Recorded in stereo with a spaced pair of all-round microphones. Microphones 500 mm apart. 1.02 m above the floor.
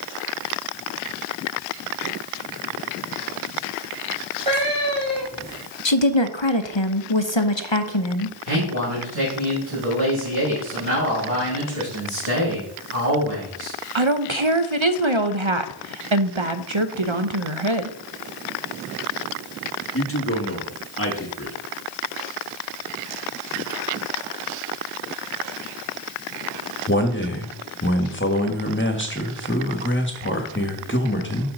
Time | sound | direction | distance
4.4 | a cat meowing | 10° left (ahead or behind) | 4 m
5.8 | a woman speaking | 60° left (ahead or behind) | 0.8 m
8.5 | a man speaking | 30° right (ahead or behind) | 6 m
13.9 | a woman speaking | 65° right (ahead or behind) | 0.8 m
19.9 | a man speaking | 25° left (ahead or behind) | 1.8 m
26.9 | a man speaking | 25° left (ahead or behind) | 1.5 m